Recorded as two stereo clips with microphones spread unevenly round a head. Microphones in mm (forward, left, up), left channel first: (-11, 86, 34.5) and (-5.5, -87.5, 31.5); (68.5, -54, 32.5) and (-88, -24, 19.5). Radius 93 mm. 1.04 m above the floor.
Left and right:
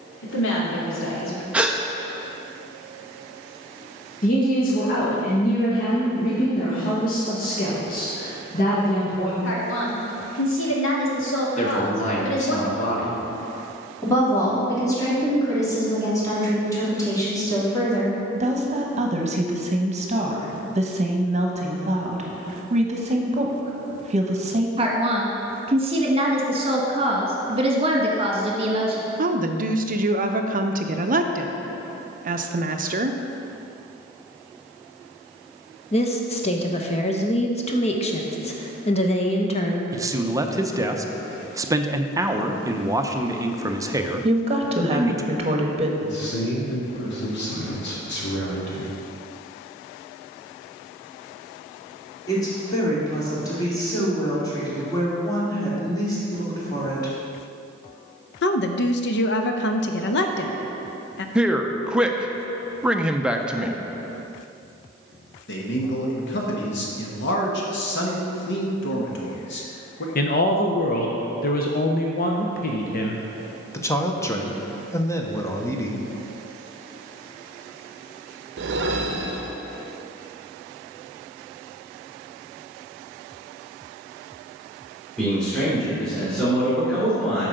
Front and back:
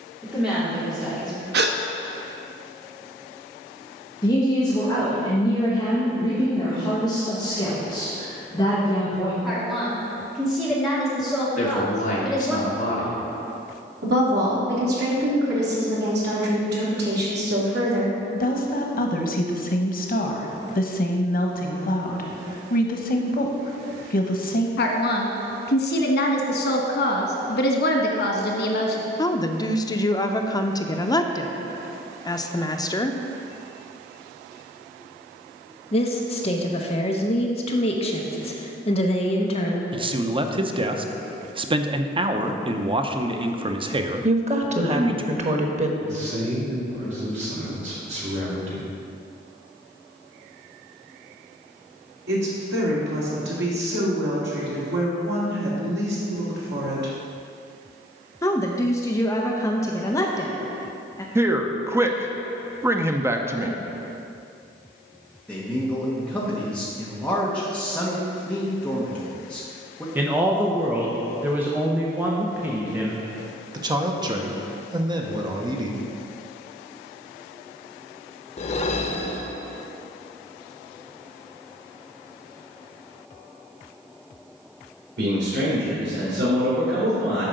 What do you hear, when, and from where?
0.2 s a woman speaking: 80° left, 2.5 m
1.5 s a gasp: 170° right, 0.7 m
4.2 s a woman speaking: 55° left, 1.6 m
9.4 s a woman speaking: 80° left, 1.9 m
11.6 s a man speaking: 40° left, 1.6 m
14.0 s a woman speaking: 165° left, 3 m
18.3 s a woman speaking: 40° right, 1.0 m
24.8 s a woman speaking: 30° right, 1.2 m
29.2 s a woman speaking: 75° right, 0.5 m
35.9 s a woman speaking: 40° left, 0.9 m
39.9 s a man speaking: 150° right, 0.6 m
44.2 s a woman speaking: 145° right, 1.1 m
46.0 s a man speaking: 115° left, 2.5 m
52.3 s a woman speaking: 160° left, 2.5 m
58.4 s a woman speaking: 65° left, 0.5 m
61.4 s a man speaking: 165° right, 0.6 m
65.5 s a man speaking: 75° left, 1.3 m
70.2 s a man speaking: 95° left, 0.7 m
73.7 s a man speaking: 155° left, 0.9 m
78.6 s a whoosh: 60° right, 0.6 m
85.2 s a man speaking: 175° left, 3 m